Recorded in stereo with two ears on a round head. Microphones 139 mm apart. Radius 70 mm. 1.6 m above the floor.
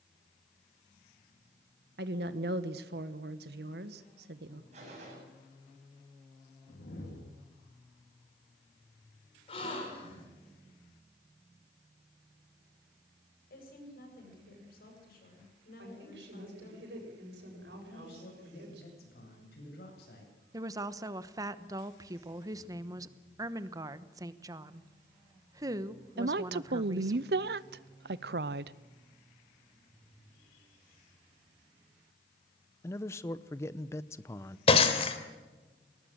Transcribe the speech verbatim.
"I do not know these foreign words of yours," said the oak. It seems nothing to get yourself to shore. Now I think she must have hid it in some outhouse of the kids. To the drop site. There was also a fat, dull pupil whose name was Ermengarde Saint John, who was Am I one to of her believe that? I cried. Another sort for getting bets upon.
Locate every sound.
2.0 s a woman speaking: 80° right, 1.3 m
4.7 s a gunshot: 45° right (ahead or behind), 8.5 m
6.7 s a whoosh: 70° left (ahead or behind), 3 m
9.5 s a gasp: 35° left (ahead or behind), 5.5 m
13.5 s a woman speaking: 75° left (ahead or behind), 8.5 m
15.8 s a woman speaking: 90° right, 8 m
17.8 s a man speaking: 70° left (ahead or behind), 8 m
20.5 s a woman speaking: 25° right (ahead or behind), 1.1 m
26.2 s a woman speaking: 70° right (ahead or behind), 0.7 m
32.8 s a man speaking: 20° left (ahead or behind), 0.7 m
34.7 s breaking glass: 40° left (ahead or behind), 2.5 m